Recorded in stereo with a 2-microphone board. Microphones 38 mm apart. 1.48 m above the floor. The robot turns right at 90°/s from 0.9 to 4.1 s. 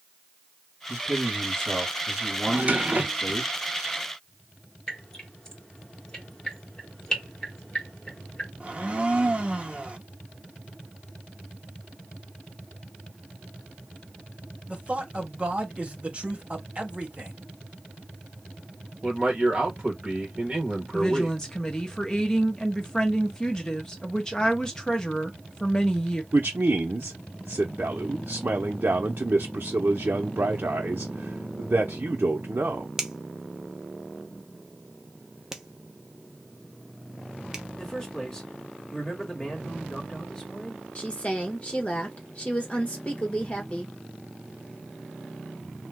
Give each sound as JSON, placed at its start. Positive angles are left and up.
{"t": 0.9, "sound": "a man speaking", "azimuth_deg": -140, "distance_m": 1.7}
{"t": 2.5, "sound": "a drawer", "azimuth_deg": -120, "distance_m": 0.6}
{"t": 4.9, "sound": "dripping", "side_deg": 15, "distance_m": 1.7}
{"t": 8.6, "sound": "a blender", "side_deg": -30, "distance_m": 0.9}
{"t": 14.7, "sound": "a man speaking", "side_deg": -30, "distance_m": 1.3}
{"t": 19.0, "sound": "a man speaking", "side_deg": -15, "distance_m": 1.3}
{"t": 20.9, "sound": "a woman speaking", "side_deg": 15, "distance_m": 1.2}
{"t": 26.3, "sound": "a man speaking", "side_deg": -80, "distance_m": 0.6}
{"t": 33.0, "sound": "a finger snap", "side_deg": -15, "distance_m": 0.7}
{"t": 37.8, "sound": "a man speaking", "side_deg": 10, "distance_m": 1.8}
{"t": 41.0, "sound": "a woman speaking", "side_deg": 30, "distance_m": 1.3}